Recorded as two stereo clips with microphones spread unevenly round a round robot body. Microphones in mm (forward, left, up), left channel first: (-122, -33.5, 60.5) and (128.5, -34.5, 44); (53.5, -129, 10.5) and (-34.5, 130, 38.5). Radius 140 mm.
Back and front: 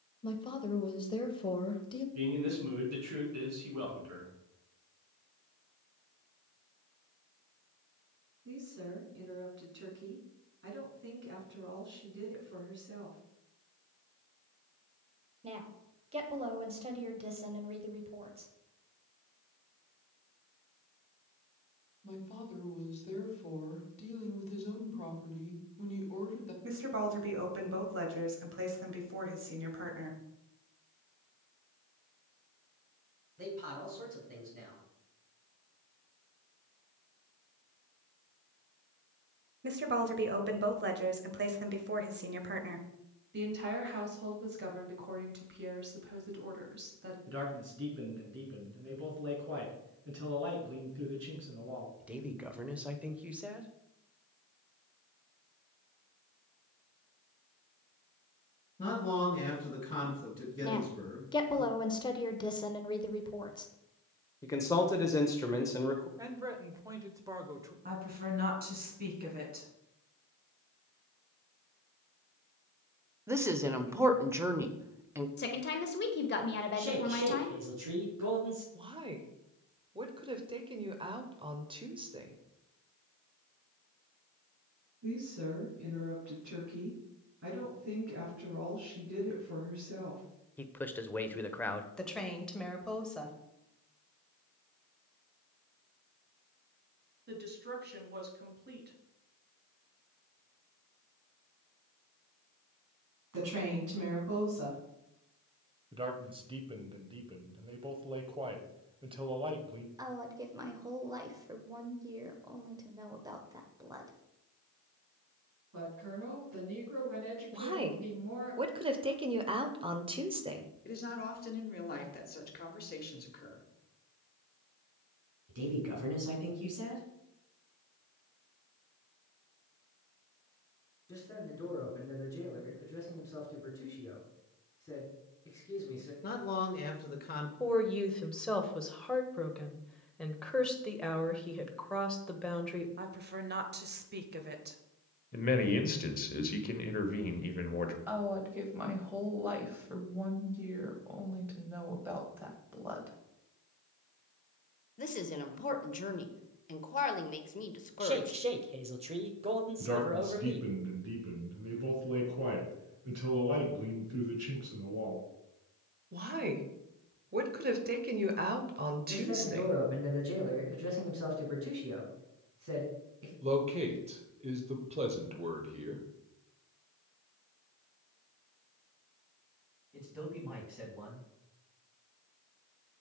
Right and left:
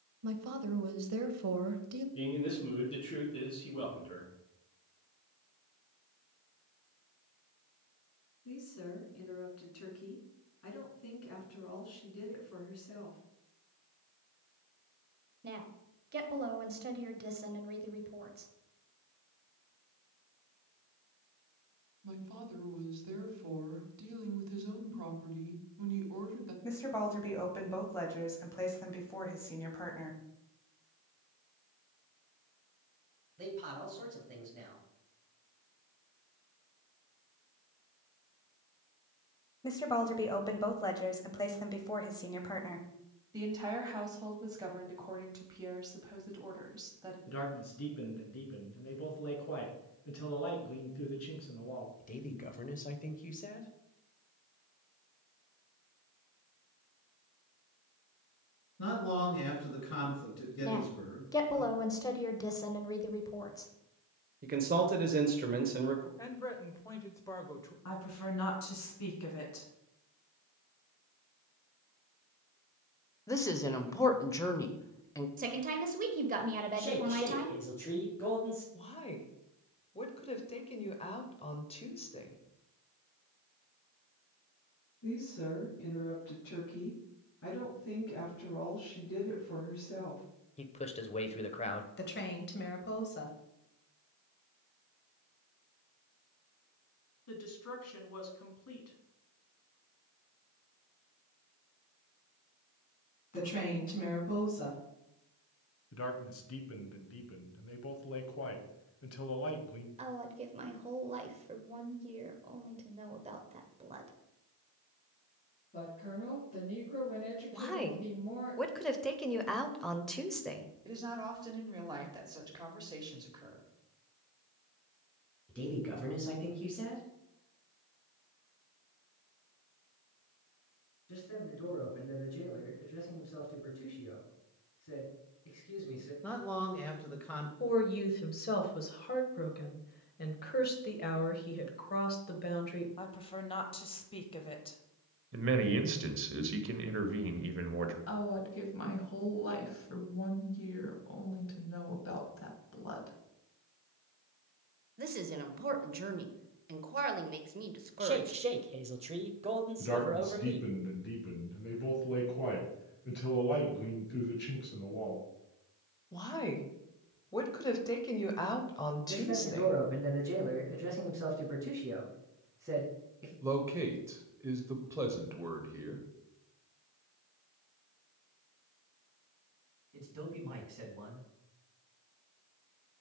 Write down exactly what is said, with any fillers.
My father was therefore deep. Please, sir, interrupted Turkey. I don't think after all she did it for herself. My father was therefore dealing with his own property when he ordered that. Mister Balderby opened both ledgers and placed them before his senior partner. Mister Balderby opened both ledgers and placed them before his senior partner. The entire household was governed according to Pierre's supposed orders. That The darkness deepened and deepened, and they both lay quiet until a light gleamed through the chinks in the wall. Daily governess, I think you said? Not long after the conflict at Now, Gettysburg, get below and study your Dissen and read the reports. He consulted his instruments and recorded. And Breton pointed Spargo to. I prefer not to speak of it. This is an important journey. And second time this week you've got me out of bed shake, before my shake, time. Hazel Tree, Golden's. Why? What could have taken you out on Tuesday? Please, sir, interrupted Turkey. I don't think after all she did it for herself. He pushed his way through the crowd. The train to Mariposa. The destruction was complete. The train to Mariposa. The darkness deepened and deepened, and they both lay quiet until a light gleamed. Oh, I'd give my whole life for one year only to know about that blood. But, Colonel, the Negro, when educated, Why? Will be more. What could have taken you out on Tuesday? It is not often in real life that such conversations occur. Daily governess, I think you said? Just then the door opened and the jailer, addressing himself to Bertuccio, said, "Excuse me, sir." Not long after the con. Poor youth himself was heartbroken and cursed the hour he had crossed the boundary. I prefer not to speak of it. In many instances, he can intervene even more. Oh, I'd give my whole life for one year only to know about that blood. This is an important journey, and quarreling makes me discouraged. Shake, shake, Hazel Tree, golden silver over me. The darkness deepened and deepened, and they both lay quiet until a light gleamed through the chinks in the wall. Why? What could have taken you out on Just Tuesday? Just then the door opened and the jailer, addressing himself to Bertuccio, said, "Locate is the pleasant word here." "It's Dopey Mike," said one.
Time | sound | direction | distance
0.2 | a woman speaking | 110° left | 1.3 m
2.1 | a man speaking | straight ahead | 3.5 m
8.4 | a woman speaking | 40° right | 3.5 m
15.4 | a woman speaking | 60° left | 1.5 m
22.0 | a woman speaking | 115° left | 2 m
26.6 | a woman speaking | 5° left | 2 m
33.4 | a man speaking | 45° left | 2.5 m
39.6 | a woman speaking | 5° right | 1.2 m
43.3 | a woman speaking | 30° left | 1.8 m
47.3 | a man speaking | 40° right | 4 m
52.0 | a woman speaking | 75° right | 1.1 m
58.8 | a man speaking | 105° right | 3.5 m
60.6 | a woman speaking | 120° right | 1.1 m
64.4 | a man speaking | 110° left | 1.0 m
66.2 | a man speaking | 35° right | 1.2 m
67.8 | a woman speaking | 50° right | 3.5 m
73.3 | a woman speaking | 45° right | 0.9 m
75.4 | a woman speaking | 160° left | 1.3 m
76.8 | a man speaking | 10° left | 4 m
78.7 | a woman speaking | 40° right | 1.2 m
85.0 | a woman speaking | 30° right | 4.5 m
90.6 | a man speaking | 95° right | 1.0 m
92.0 | a woman speaking | 90° right | 1.7 m
97.3 | a woman speaking | 45° right | 2 m
103.3 | a woman speaking | 15° right | 4 m
105.9 | a man speaking | 65° right | 1.5 m
110.0 | a woman speaking | 55° left | 1.2 m
115.7 | a woman speaking | 10° right | 5 m
117.5 | a woman speaking | straight ahead | 1.0 m
120.8 | a woman speaking | straight behind | 1.6 m
125.5 | a woman speaking | 15° left | 4 m
131.1 | a man speaking | 105° right | 4 m
136.2 | a man speaking | 145° right | 1.1 m
137.6 | a woman speaking | 90° right | 1.3 m
143.0 | a woman speaking | 15° right | 1.2 m
145.3 | a man speaking | 135° left | 1.3 m
148.1 | a woman speaking | 80° right | 2 m
155.0 | a woman speaking | 145° left | 1.1 m
158.0 | a man speaking | 45° left | 1.2 m
159.8 | a man speaking | 20° right | 5 m
166.1 | a woman speaking | 10° right | 1.3 m
169.1 | a man speaking | 30° left | 3.5 m
173.4 | a man speaking | 30° left | 1.4 m
179.9 | a man speaking | 85° left | 3.5 m